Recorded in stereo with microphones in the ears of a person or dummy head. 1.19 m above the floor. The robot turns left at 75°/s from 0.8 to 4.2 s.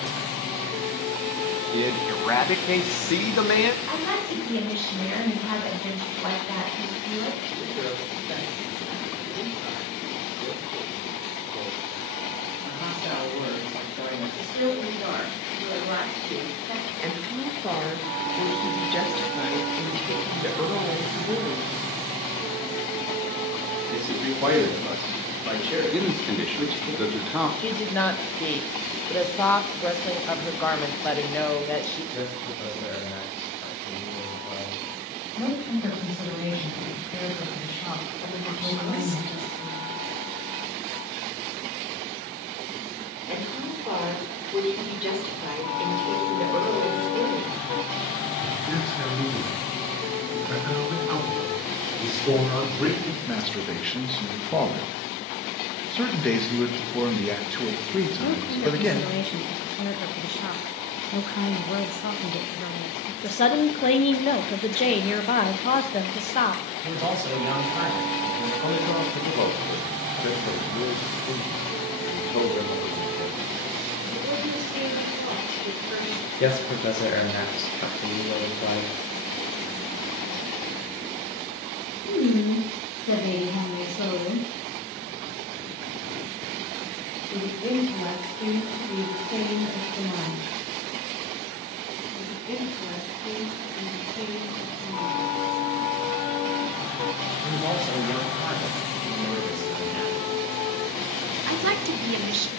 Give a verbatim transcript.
Did Eradicate see the man? I'd like to be a missionary and have adventures like that. Can you do it? Hostile words are starting to still be dark. We're right to and how far would he be justified in taking the Earl as his word? This is required of us by charity. In this condition, that the top. She did not speak, but a soft rustling of her garments let him know that she just Professor Aronnax. No tender consideration for the character of the shop that we could take away. And how far would he be justified in taking the Earl as his word? Yes, Herr Louis. The Earl and Alpha, he swore out great masturbations in the folly. Certain days he would perform the act two or three times, no but again... No character for the shock. No kind words softened it for her. The sudden clanging note of the jay nearby caused them to stop. He was also a young pilot, with an Omicron to the Vulture, sent from years of sleep, and he told them of his intentions. What do you say to first? Yes, Professor Aronnax, Captain Nemo replied. Hmm, said Lady Henry slowly. With the intellect seems to be the same as the mind. With the intellect seems to be the same as the mind. He was also a young pilot, nervous and unhappy. I'd like to be a missionary.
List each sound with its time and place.
1.7 s a man speaking: 145° right, 0.6 m; by 3.8 s 60° left, 0.6 m
3.9 s a woman speaking: 10° right (ahead or behind), 2.5 m; by 7.4 s 15° left (ahead or behind), 2.5 m
7.5 s a man speaking: 30° left (ahead or behind), 3.5 m
12.7 s a man speaking: 25° left (ahead or behind), 1.9 m
14.4 s a woman speaking: 60° left (ahead or behind), 3.5 m
17.0 s a woman speaking: centre (ahead or behind), 1.1 m
23.9 s a man speaking: 10° right (ahead or behind), 1.3 m
25.9 s a man speaking: centre (ahead or behind), 0.9 m
27.6 s a woman speaking: 10° left (ahead or behind), 0.5 m
32.1 s a man speaking: 15° left (ahead or behind), 2 m
35.4 s a woman speaking: 15° left (ahead or behind), 3.5 m
38.2 s a woman speaking: 15° left (ahead or behind), 4 m
43.3 s a woman speaking: 5° right (ahead or behind), 4.5 m
48.4 s a man speaking: centre (ahead or behind), 2.5 m
53.3 s a man speaking: 5° left (ahead or behind), 1.1 m
58.2 s a woman speaking: 60° left (ahead or behind), 0.7 m
63.2 s a woman speaking: 30° left (ahead or behind), 0.5 m
66.8 s a man speaking: 15° right (ahead or behind), 2.5 m
68.6 s a man speaking: 50° left (ahead or behind), 0.9 m
74.1 s a woman speaking: 50° right (ahead or behind), 0.9 m
76.4 s a man speaking: 45° left (ahead or behind), 0.9 m
82.1 s a woman speaking: 75° left (ahead or behind), 1.2 m
87.3 s a woman speaking: 15° left (ahead or behind), 1.7 m
92.2 s a woman speaking: 5° left (ahead or behind), 3 m
97.4 s a man speaking: centre (ahead or behind), 1.0 m
101.5 s a woman speaking: 70° right (ahead or behind), 0.7 m